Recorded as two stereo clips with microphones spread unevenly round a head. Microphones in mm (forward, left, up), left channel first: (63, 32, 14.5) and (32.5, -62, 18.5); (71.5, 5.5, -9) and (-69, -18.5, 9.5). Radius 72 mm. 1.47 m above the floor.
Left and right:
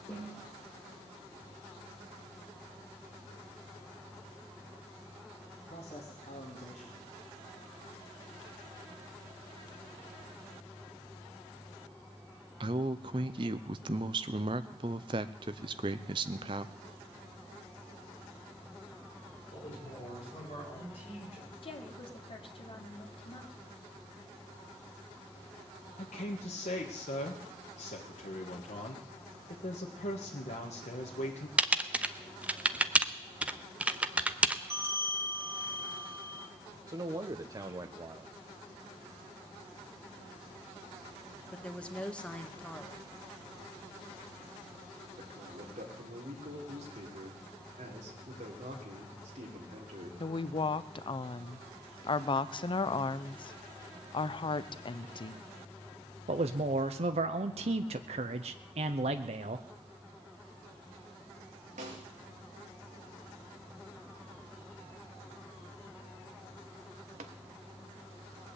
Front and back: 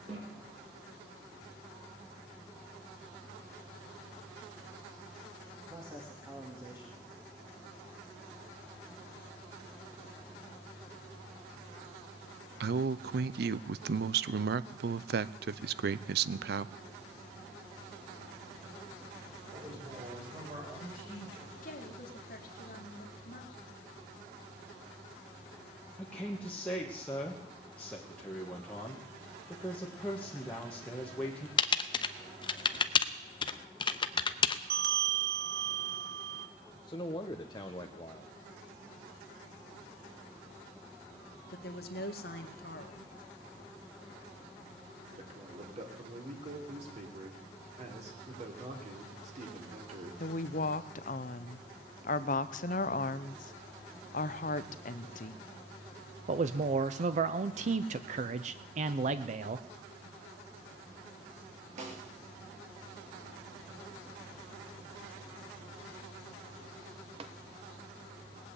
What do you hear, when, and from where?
0.1 s a snare drum: 140° left, 9 m
5.7 s a man speaking: 115° left, 2 m
12.6 s a man speaking: 155° right, 0.6 m
19.5 s a man speaking: 130° left, 7 m
21.6 s a woman speaking: 45° left, 2.0 m
26.0 s a man speaking: 90° left, 1.6 m
31.6 s typing on a keyboard: 40° right, 0.8 m
34.7 s a bell: straight behind, 1.6 m
36.9 s a man speaking: 55° right, 0.9 m
41.5 s a woman speaking: 5° right, 1.8 m
45.2 s a man speaking: 125° right, 3.5 m
50.2 s a woman speaking: 40° left, 0.8 m
56.3 s a man speaking: 125° right, 0.8 m
61.8 s a snare drum: 125° right, 2.5 m
67.2 s tapping: 115° right, 1.1 m